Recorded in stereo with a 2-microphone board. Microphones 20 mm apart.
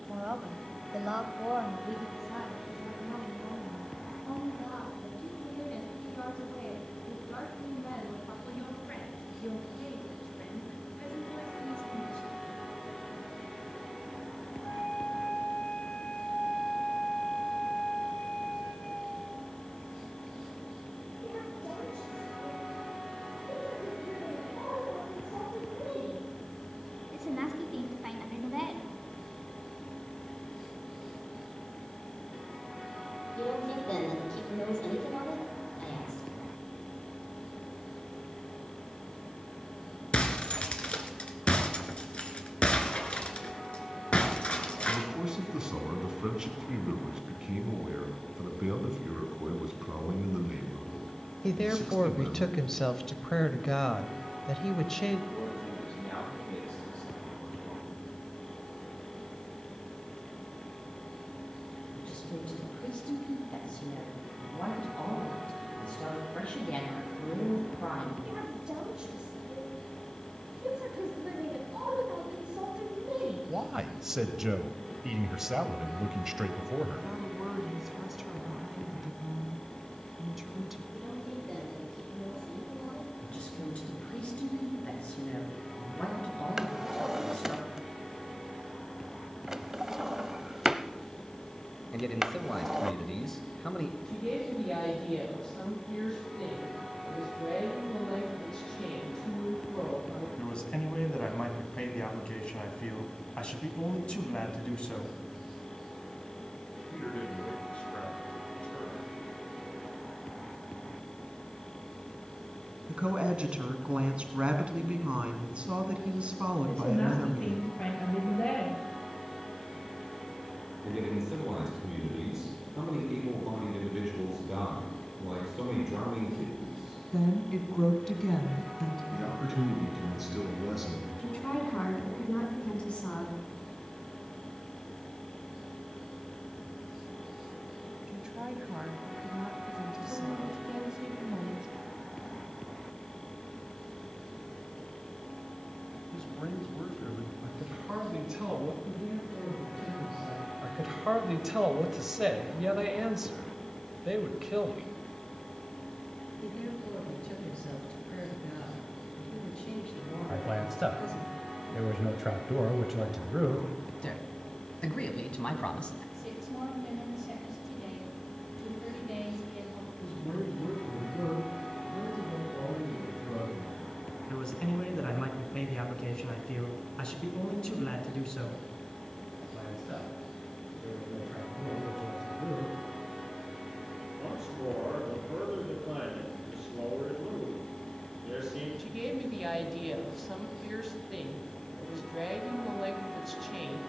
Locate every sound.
0.1 s a woman speaking: 45° right (ahead or behind), 1.3 m; by 5.1 s 25° left (ahead or behind), 3.5 m
5.2 s a woman speaking: 45° left (ahead or behind), 2.5 m
8.4 s a woman speaking: 65° left (ahead or behind), 4 m
14.6 s a flute: 85° left, 2.5 m
21.2 s a woman speaking: 55° left (ahead or behind), 5.5 m
27.1 s a woman speaking: 5° right (ahead or behind), 2.5 m
33.4 s a woman speaking: 80° left, 7 m
40.1 s breaking glass: 65° left (ahead or behind), 1.6 m
44.9 s a man speaking: 35° right (ahead or behind), 2.5 m
51.4 s a woman speaking: 20° left (ahead or behind), 0.9 m
55.3 s a man speaking: 80° left, 7.5 m
62.0 s a woman speaking: 80° left, 7 m
68.2 s a woman speaking: 35° right (ahead or behind), 2.5 m
73.5 s a man speaking: 20° right (ahead or behind), 1.1 m
77.0 s a woman speaking: 15° right (ahead or behind), 2 m
80.9 s a woman speaking: 20° left (ahead or behind), 7 m
83.2 s a woman speaking: 70° left (ahead or behind), 5 m
86.6 s a drawer: 25° right (ahead or behind), 0.7 m
91.9 s a man speaking: 15° left (ahead or behind), 0.9 m
94.0 s a woman speaking: 20° left (ahead or behind), 10 m
100.4 s a man speaking: 50° left (ahead or behind), 2.5 m
106.9 s a man speaking: 75° left (ahead or behind), 4 m
112.9 s a woman speaking: 65° right (ahead or behind), 2.5 m
116.7 s a woman speaking: 60° left (ahead or behind), 6 m
120.8 s a man speaking: 15° right (ahead or behind), 5 m
127.1 s a woman speaking: 25° left (ahead or behind), 2.5 m
129.1 s a man speaking: 15° right (ahead or behind), 4 m
131.2 s a woman speaking: 55° left (ahead or behind), 3.5 m
138.1 s a woman speaking: 35° right (ahead or behind), 2 m
140.0 s a woman speaking: 35° right (ahead or behind), 1.9 m
146.1 s a man speaking: 30° left (ahead or behind), 1.4 m
147.4 s a man speaking: 30° right (ahead or behind), 3.5 m
148.8 s a woman speaking: 40° left (ahead or behind), 5.5 m
150.6 s a man speaking: 15° right (ahead or behind), 1.2 m
156.4 s a woman speaking: 65° left (ahead or behind), 5 m
160.3 s a man speaking: 10° right (ahead or behind), 1.2 m
164.0 s a man speaking: 55° left (ahead or behind), 1.8 m
166.1 s a woman speaking: centre (ahead or behind), 6.5 m
170.0 s a man speaking: 70° left (ahead or behind), 6 m
174.3 s a man speaking: 45° left (ahead or behind), 3 m
179.4 s a man speaking: centre (ahead or behind), 5 m
184.2 s a man speaking: 10° right (ahead or behind), 5 m
188.8 s a woman speaking: centre (ahead or behind), 2 m